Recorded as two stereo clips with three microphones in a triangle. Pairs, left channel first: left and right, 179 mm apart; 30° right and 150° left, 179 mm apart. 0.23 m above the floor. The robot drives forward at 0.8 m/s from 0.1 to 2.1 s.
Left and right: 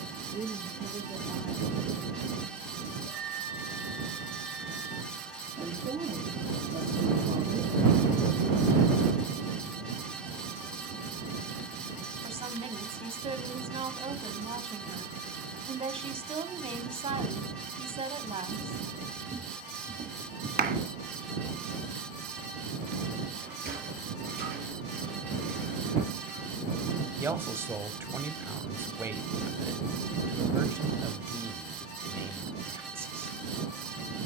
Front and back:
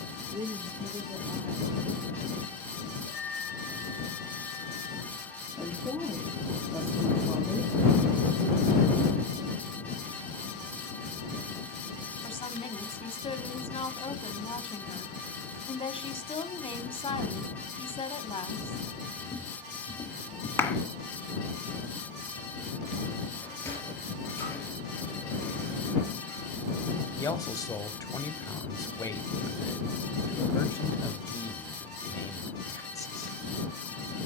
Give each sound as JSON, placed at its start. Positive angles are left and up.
{"t": 0.3, "sound": "a woman speaking", "azimuth_deg": -145, "distance_m": 4.0}
{"t": 3.1, "sound": "a flute", "azimuth_deg": -175, "distance_m": 4.5}
{"t": 5.6, "sound": "a woman speaking", "azimuth_deg": -120, "distance_m": 7.5}
{"t": 12.2, "sound": "a woman speaking", "azimuth_deg": -60, "distance_m": 1.7}
{"t": 19.2, "sound": "footsteps", "azimuth_deg": -50, "distance_m": 4.0}
{"t": 20.6, "sound": "a clap", "azimuth_deg": -105, "distance_m": 1.9}
{"t": 23.4, "sound": "a sliding door", "azimuth_deg": -105, "distance_m": 5.5}
{"t": 27.2, "sound": "a man speaking", "azimuth_deg": -40, "distance_m": 1.0}